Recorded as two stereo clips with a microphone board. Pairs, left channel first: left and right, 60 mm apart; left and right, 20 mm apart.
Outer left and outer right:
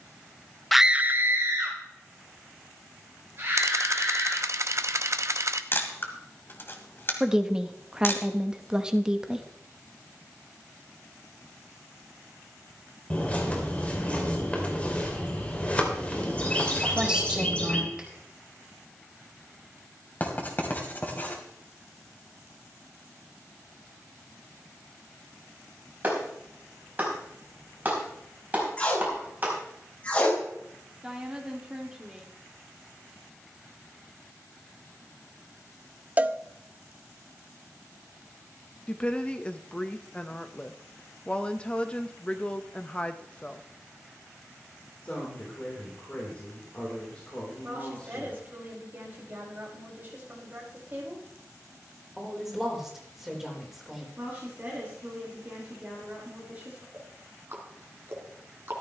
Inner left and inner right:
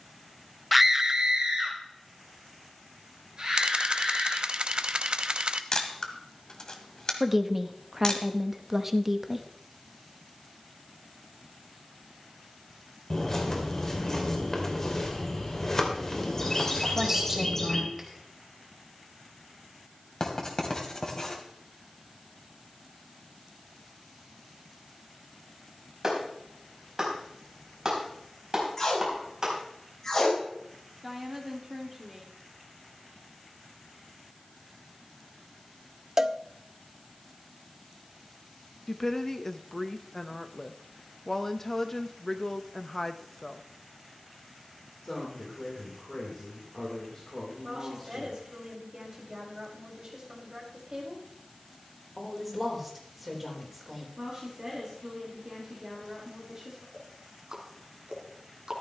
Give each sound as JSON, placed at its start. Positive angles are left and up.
{"t": 0.7, "sound": "a scream", "side_deg": 0, "distance_m": 0.5}
{"t": 3.6, "sound": "a camera shutter", "side_deg": -60, "distance_m": 0.7}
{"t": 5.7, "sound": "a camera shutter", "side_deg": 40, "distance_m": 1.5}
{"t": 7.2, "sound": "a woman speaking", "side_deg": -15, "distance_m": 0.9}
{"t": 13.1, "sound": "a bird", "side_deg": 25, "distance_m": 2.5}
{"t": 16.8, "sound": "a woman speaking", "side_deg": -15, "distance_m": 4.0}
{"t": 20.2, "sound": "writing", "side_deg": 30, "distance_m": 2.5}
{"t": 26.0, "sound": "a clap", "side_deg": -30, "distance_m": 4.0}
{"t": 28.8, "sound": "tape being pulled", "side_deg": 20, "distance_m": 5.0}
{"t": 31.0, "sound": "a woman speaking", "side_deg": -15, "distance_m": 2.0}
{"t": 36.2, "sound": "a cowbell", "side_deg": -25, "distance_m": 0.5}
{"t": 38.9, "sound": "a woman speaking", "side_deg": 15, "distance_m": 0.9}
{"t": 45.0, "sound": "a woman speaking", "side_deg": 20, "distance_m": 3.5}
{"t": 47.6, "sound": "a woman speaking", "side_deg": -35, "distance_m": 5.5}
{"t": 52.2, "sound": "a man speaking", "side_deg": -5, "distance_m": 4.0}
{"t": 54.2, "sound": "a woman speaking", "side_deg": -25, "distance_m": 8.5}
{"t": 56.9, "sound": "ticking", "side_deg": -40, "distance_m": 2.5}